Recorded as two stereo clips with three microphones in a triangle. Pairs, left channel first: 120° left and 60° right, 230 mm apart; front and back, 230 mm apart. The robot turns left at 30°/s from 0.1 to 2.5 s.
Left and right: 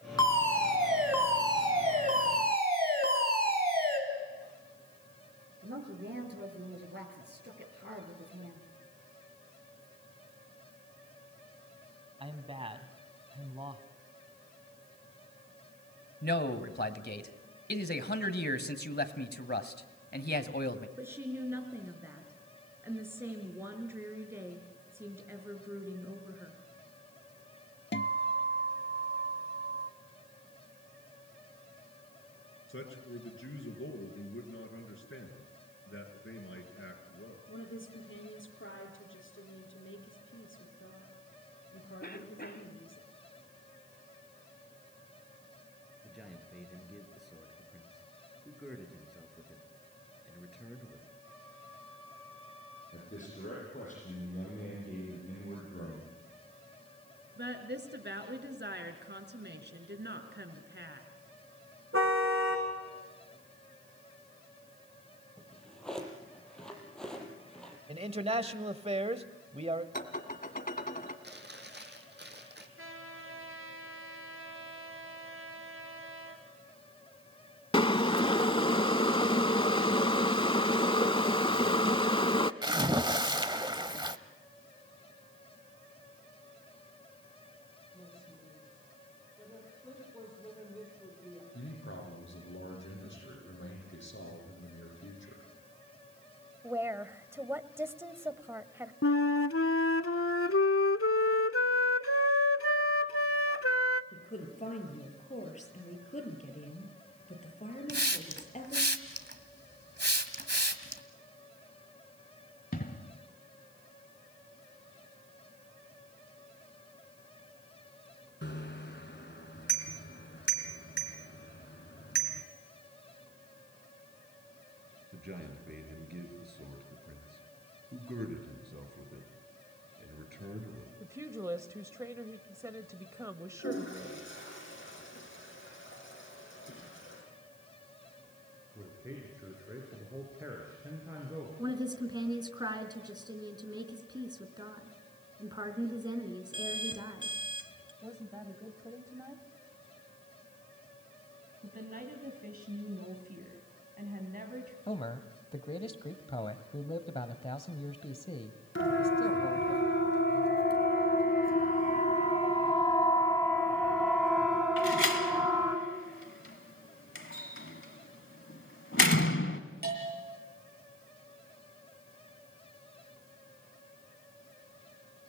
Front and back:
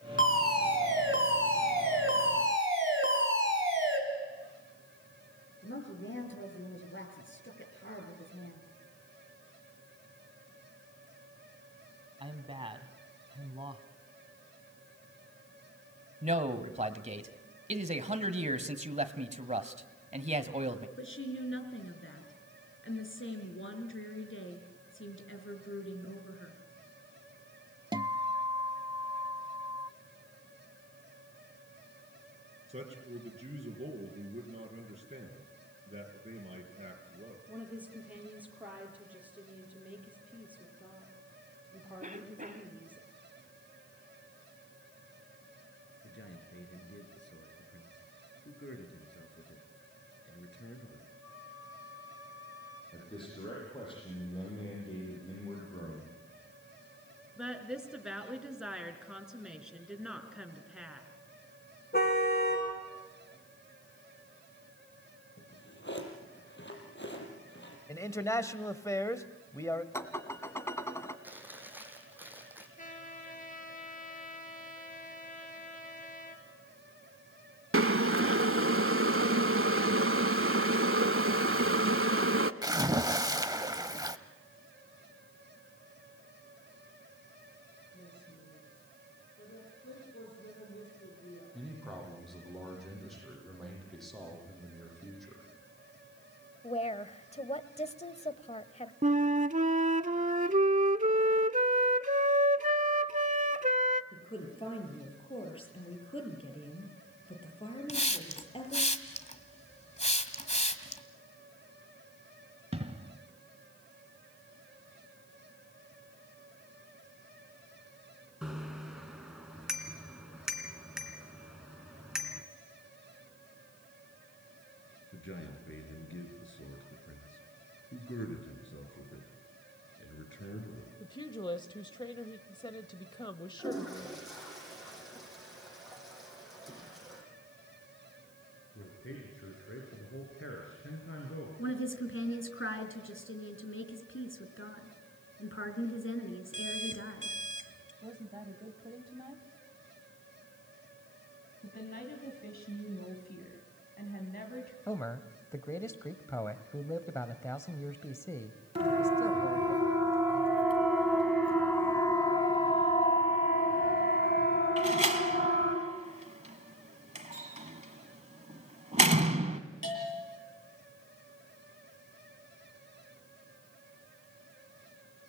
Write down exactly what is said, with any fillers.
The monkey ran towards the image of Rex and struck it hard with his hand. I'm bad. I'm lost. No, replied the gate. It is a hundred years since you left me to rust, and he has oiled me. But she knew nothing of that, and the same one dreary day seemed ever brooding over her. Such were the Jews of old who would not understand, that they might act well. One of his companions cried to Justinian to make his peace with God, and pardon his enemies. The giant bade him give the sword to the prince, who girded himself with it, and returned with it. At this direct question, the young man gave an inward groan. But this devoutly desired consummation did not come to pass. In international affairs, we are... Where, to what distance apart have... The We couldn't find you, of course, and we couldn't get in, but the firemen told us ever... The giant bade him give the sword to the prince, who girded himself with it, and returned with it. The pugilist, whose trainer he consented to become, was sure of it. Would have paid church rate for the whole parish ten times over. One of his companions cried to Justinian to make his peace with God, and pardon his enemies ere he died. Wasn't that a good pudding tonight? But the Knight of the Fish knew no fear, and had never... Homer, the greatest Greek poet who lived about a thousand years B C, is still alive.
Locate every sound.
0.2 s a fire alarm: 50° left, 6 m; by 4.0 s 20° right, 6 m
5.6 s a woman speaking: 25° right, 5.5 m
12.2 s a man speaking: 120° right, 2.5 m
16.2 s a man speaking: 135° left, 1.6 m
21.0 s a woman speaking: 20° left, 4 m
27.9 s a guitar: 110° left, 0.6 m
32.7 s a man speaking: 120° left, 4 m
37.5 s a woman speaking: 95° left, 6.5 m
42.0 s a cough: 140° left, 2 m
46.0 s a man speaking: 30° left, 4.5 m
51.2 s a flute: 105° left, 6 m
52.9 s a man speaking: 65° left, 9.5 m
57.4 s a woman speaking: 95° right, 3.5 m
61.9 s a car horn: 45° right, 7 m
65.4 s a drawer: 35° left, 4.5 m
67.9 s a man speaking: 60° right, 1.2 m
69.9 s dishes clattering: 75° left, 1.6 m
71.2 s chewing: 100° right, 2.5 m
72.8 s a trumpet: 50° right, 4 m
77.7 s boiling: 170° right, 0.8 m
82.6 s a splash: 120° right, 1.1 m
87.9 s a woman speaking: 35° left, 8.5 m
91.5 s a man speaking: 90° left, 9.5 m
96.6 s a woman speaking: 5° left, 1.0 m
99.0 s a flute: 120° left, 0.6 m
104.1 s a woman speaking: 65° left, 5.5 m
107.9 s a hiss: 50° right, 1.6 m
112.7 s an explosion: 135° left, 1.2 m
118.4 s a bicycle bell: 90° left, 2.5 m
125.1 s a man speaking: 20° right, 6 m
131.0 s a woman speaking: 10° right, 0.9 m
133.6 s a toilet flushing: 90° left, 8 m
138.8 s a man speaking: 15° left, 5 m
141.6 s a woman speaking: 10° left, 3.5 m
146.5 s an alarm clock: 130° right, 1.5 m
148.0 s a woman speaking: 130° right, 1.8 m
151.6 s a woman speaking: 25° right, 2.5 m
154.9 s a man speaking: 70° left, 1.2 m
158.8 s a siren: 115° left, 4.5 m; by 165.8 s 15° left, 4.5 m
164.8 s a door slam: 125° left, 1.4 m
169.8 s a bell: 20° right, 7.5 m